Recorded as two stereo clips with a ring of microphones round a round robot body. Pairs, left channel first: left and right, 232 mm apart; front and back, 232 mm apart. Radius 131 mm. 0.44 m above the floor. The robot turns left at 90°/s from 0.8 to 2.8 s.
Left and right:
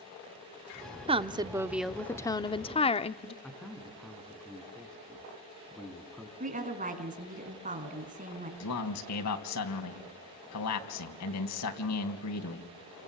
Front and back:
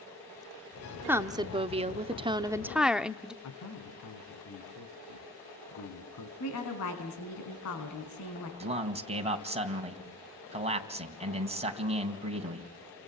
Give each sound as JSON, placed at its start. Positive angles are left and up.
{"t": 1.1, "sound": "a woman speaking", "azimuth_deg": -110, "distance_m": 0.9}
{"t": 3.4, "sound": "a man speaking", "azimuth_deg": 5, "distance_m": 4.0}
{"t": 6.4, "sound": "a woman speaking", "azimuth_deg": -30, "distance_m": 5.0}
{"t": 8.6, "sound": "a man speaking", "azimuth_deg": 115, "distance_m": 3.5}